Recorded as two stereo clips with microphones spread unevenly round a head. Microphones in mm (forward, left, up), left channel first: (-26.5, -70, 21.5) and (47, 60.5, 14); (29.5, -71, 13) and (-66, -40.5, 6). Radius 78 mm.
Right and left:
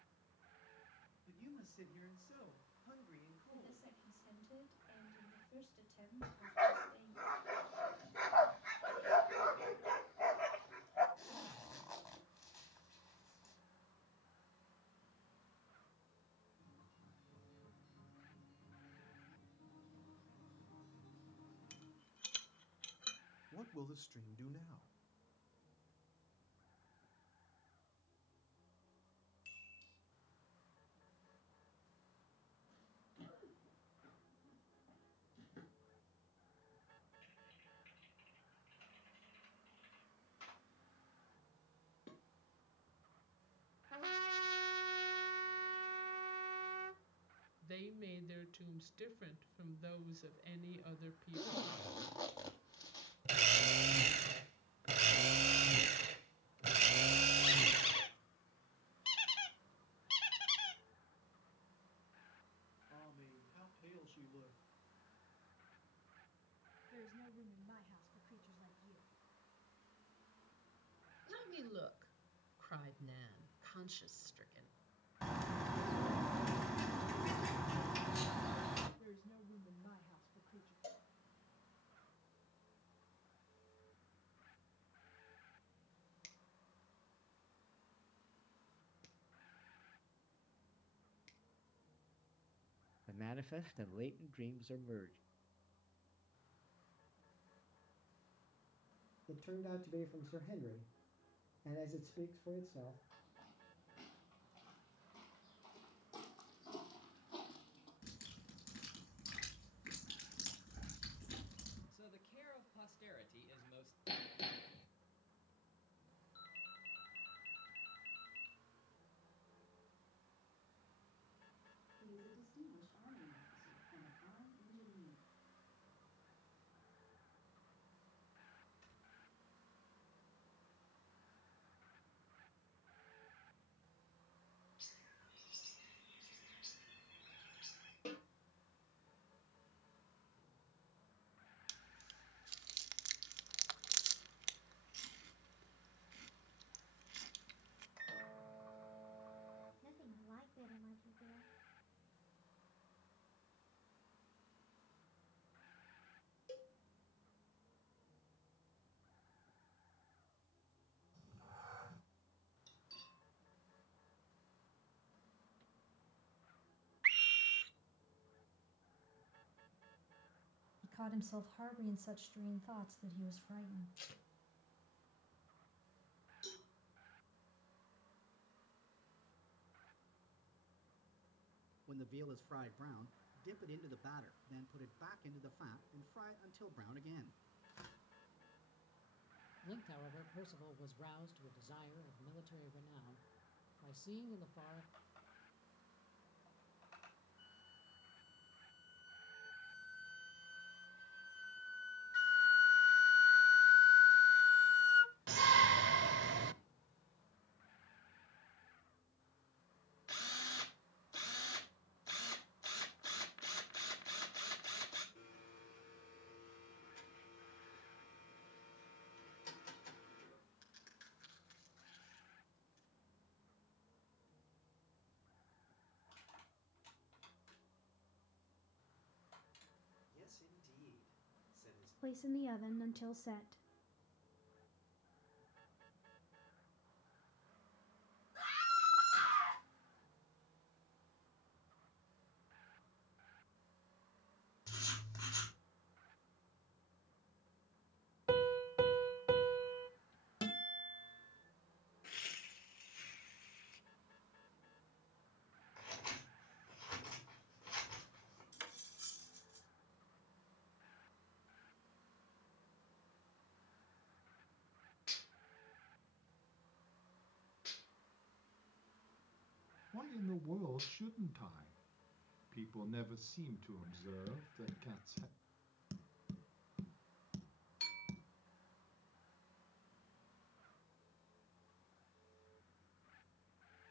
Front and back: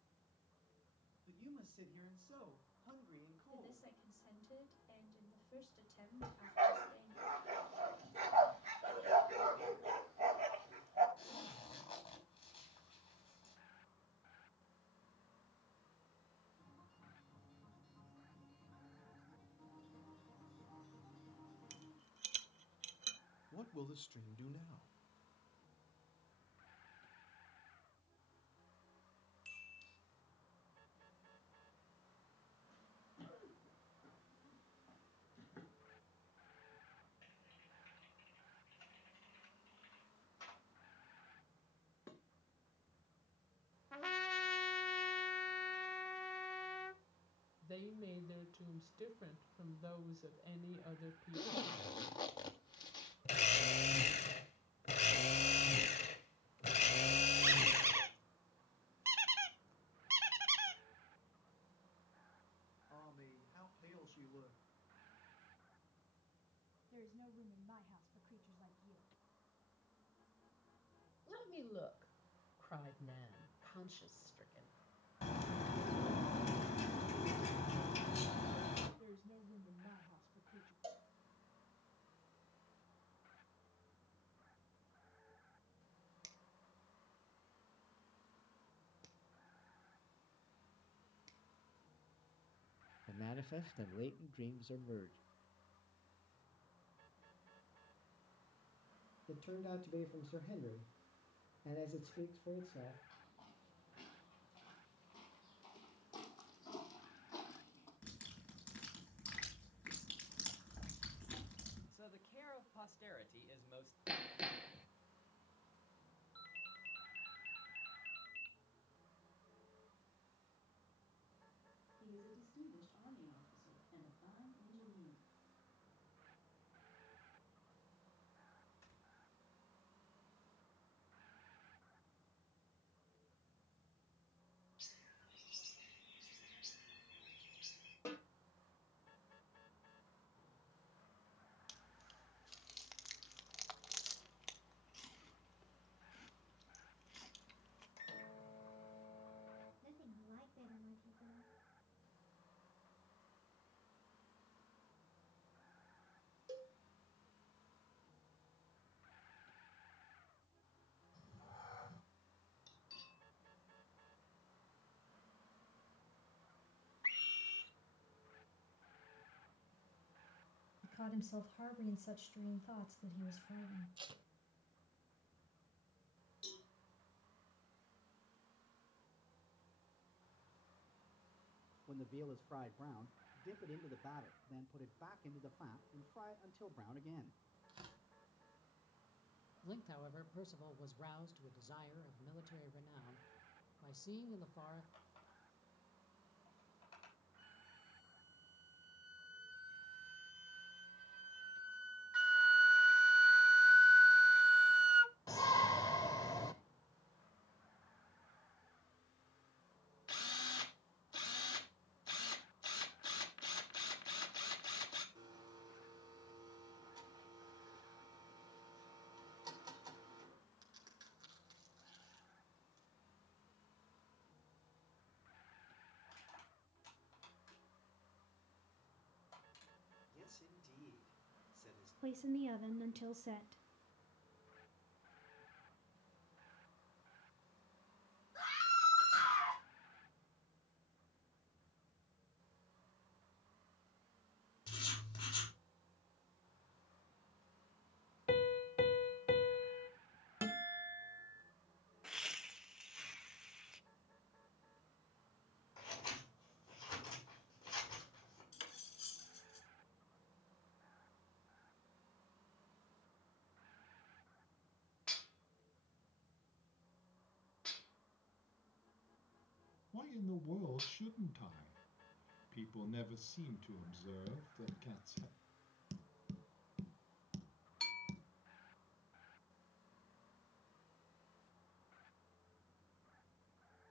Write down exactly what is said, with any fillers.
But you must sit here and sew, hungry and cold. Vanessa consented, and in the first attempt after staying What will the stream do now? They made their tombs different from those of any other people. Ah me, how pale she looked. There is no room in my house for creatures like you. Let me look, cried Nan, conscience-stricken. There is no room in my house for creatures. The manifest and latent dreams are merged. It turned out to be from Sir Henry, and as it speaks for itself, so the care of posterity is most... He is a distinguished army officer and a fine engineer. Nothing like that in life, you girl. He caught himself harboring such strange thoughts that he was frightened. When the veal is fried brown, dip it into the batter, then put it back into the fat and fry it until brown again. At length, however, Percival was roused to a desire of military renown by seeing in the far... Yes, indeed, said his... Place in the oven until set. Why in the world shouldn't I? People never seem to observe that cats have...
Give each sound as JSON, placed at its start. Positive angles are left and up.
{"t": 1.3, "sound": "a man speaking", "azimuth_deg": -170, "distance_m": 3.0}
{"t": 3.5, "sound": "a woman speaking", "azimuth_deg": -70, "distance_m": 7.0}
{"t": 6.2, "sound": "a dog barking", "azimuth_deg": 160, "distance_m": 4.0}
{"t": 11.2, "sound": "a zipper", "azimuth_deg": -50, "distance_m": 6.0}
{"t": 16.6, "sound": "a guitar", "azimuth_deg": -105, "distance_m": 5.5}
{"t": 21.7, "sound": "a rattle", "azimuth_deg": 160, "distance_m": 0.6}
{"t": 23.5, "sound": "a man speaking", "azimuth_deg": -50, "distance_m": 1.1}
{"t": 29.4, "sound": "a chime", "azimuth_deg": -100, "distance_m": 3.0}
{"t": 32.7, "sound": "running footsteps", "azimuth_deg": -70, "distance_m": 7.0}
{"t": 37.2, "sound": "typing on a keyboard", "azimuth_deg": -70, "distance_m": 10.0}
{"t": 42.1, "sound": "dishes clattering", "azimuth_deg": -80, "distance_m": 3.0}
{"t": 43.9, "sound": "a trumpet", "azimuth_deg": 50, "distance_m": 1.2}
{"t": 47.6, "sound": "a woman speaking", "azimuth_deg": 90, "distance_m": 1.1}
{"t": 51.3, "sound": "a zipper", "azimuth_deg": -55, "distance_m": 1.9}
{"t": 53.2, "sound": "a blender", "azimuth_deg": 10, "distance_m": 1.0}
{"t": 57.4, "sound": "a squeak", "azimuth_deg": -145, "distance_m": 0.7}
{"t": 62.9, "sound": "a man speaking", "azimuth_deg": -70, "distance_m": 3.0}
{"t": 66.9, "sound": "a woman speaking", "azimuth_deg": 110, "distance_m": 2.0}
{"t": 71.3, "sound": "a woman speaking", "azimuth_deg": 65, "distance_m": 0.9}
{"t": 75.2, "sound": "a bird", "azimuth_deg": -30, "distance_m": 2.5}
{"t": 79.0, "sound": "a woman speaking", "azimuth_deg": 180, "distance_m": 1.5}
{"t": 80.8, "sound": "a cowbell", "azimuth_deg": -175, "distance_m": 4.5}
{"t": 86.2, "sound": "a finger snap", "azimuth_deg": -145, "distance_m": 1.6}
{"t": 93.1, "sound": "a man speaking", "azimuth_deg": -25, "distance_m": 0.7}
{"t": 99.3, "sound": "a man speaking", "azimuth_deg": -50, "distance_m": 1.4}
{"t": 103.1, "sound": "footsteps", "azimuth_deg": -50, "distance_m": 8.0}
{"t": 108.0, "sound": "dripping", "azimuth_deg": -90, "distance_m": 7.5}
{"t": 111.9, "sound": "a man speaking", "azimuth_deg": -85, "distance_m": 1.6}
{"t": 114.1, "sound": "hammering", "azimuth_deg": -120, "distance_m": 1.2}
{"t": 116.3, "sound": "a ringtone", "azimuth_deg": -95, "distance_m": 2.5}
{"t": 122.0, "sound": "a woman speaking", "azimuth_deg": -60, "distance_m": 4.0}
{"t": 128.8, "sound": "snoring", "azimuth_deg": -80, "distance_m": 9.5}
{"t": 134.8, "sound": "a bird", "azimuth_deg": -60, "distance_m": 7.0}
{"t": 138.1, "sound": "a snare drum", "azimuth_deg": -80, "distance_m": 5.0}
{"t": 141.7, "sound": "chewing", "azimuth_deg": 75, "distance_m": 0.7}
{"t": 148.0, "sound": "a microwave", "azimuth_deg": -25, "distance_m": 1.5}
{"t": 149.8, "sound": "a woman speaking", "azimuth_deg": 155, "distance_m": 1.5}
{"t": 156.5, "sound": "a cowbell", "azimuth_deg": -150, "distance_m": 2.5}
{"t": 161.1, "sound": "a cat meowing", "azimuth_deg": -5, "distance_m": 1.8}
{"t": 162.7, "sound": "cutlery clinking", "azimuth_deg": -55, "distance_m": 2.0}
{"t": 167.0, "sound": "a scream", "azimuth_deg": 50, "distance_m": 0.6}
{"t": 170.8, "sound": "a woman speaking", "azimuth_deg": -10, "distance_m": 1.4}
{"t": 174.0, "sound": "tape being pulled", "azimuth_deg": -155, "distance_m": 0.8}
{"t": 176.4, "sound": "a cowbell", "azimuth_deg": -50, "distance_m": 7.0}
{"t": 181.9, "sound": "a man speaking", "azimuth_deg": 65, "distance_m": 0.7}
{"t": 187.7, "sound": "tearing paper", "azimuth_deg": 175, "distance_m": 1.8}
{"t": 189.6, "sound": "a man speaking", "azimuth_deg": -65, "distance_m": 1.2}
{"t": 194.9, "sound": "a running tap", "azimuth_deg": -55, "distance_m": 7.0}
{"t": 197.4, "sound": "a flute", "azimuth_deg": -115, "distance_m": 5.0}
{"t": 202.1, "sound": "a flute", "azimuth_deg": -115, "distance_m": 0.6}
{"t": 205.3, "sound": "a shout", "azimuth_deg": 55, "distance_m": 0.8}
{"t": 210.1, "sound": "a drill", "azimuth_deg": -55, "distance_m": 2.5}
{"t": 215.2, "sound": "a blender", "azimuth_deg": -155, "distance_m": 2.5}
{"t": 220.6, "sound": "a crack", "azimuth_deg": -150, "distance_m": 4.5}
{"t": 226.1, "sound": "crushing", "azimuth_deg": -70, "distance_m": 9.0}
{"t": 230.1, "sound": "a man speaking", "azimuth_deg": -100, "distance_m": 6.0}
{"t": 232.0, "sound": "a woman speaking", "azimuth_deg": 170, "distance_m": 0.7}
{"t": 238.3, "sound": "a scream", "azimuth_deg": -70, "distance_m": 9.5}
{"t": 244.7, "sound": "writing", "azimuth_deg": -55, "distance_m": 4.0}
{"t": 248.3, "sound": "a piano", "azimuth_deg": -10, "distance_m": 1.0}
{"t": 250.4, "sound": "a guitar", "azimuth_deg": -150, "distance_m": 1.6}
{"t": 252.0, "sound": "laughter", "azimuth_deg": -110, "distance_m": 0.8}
{"t": 255.8, "sound": "scissors", "azimuth_deg": -60, "distance_m": 7.5}
{"t": 258.5, "sound": "cutlery clinking", "azimuth_deg": -20, "distance_m": 2.0}
{"t": 265.1, "sound": "dishes clattering", "azimuth_deg": -95, "distance_m": 3.0}
{"t": 269.9, "sound": "a man speaking", "azimuth_deg": -15, "distance_m": 1.7}
{"t": 274.3, "sound": "tapping", "azimuth_deg": 135, "distance_m": 0.6}
{"t": 277.8, "sound": "a bell", "azimuth_deg": -100, "distance_m": 6.0}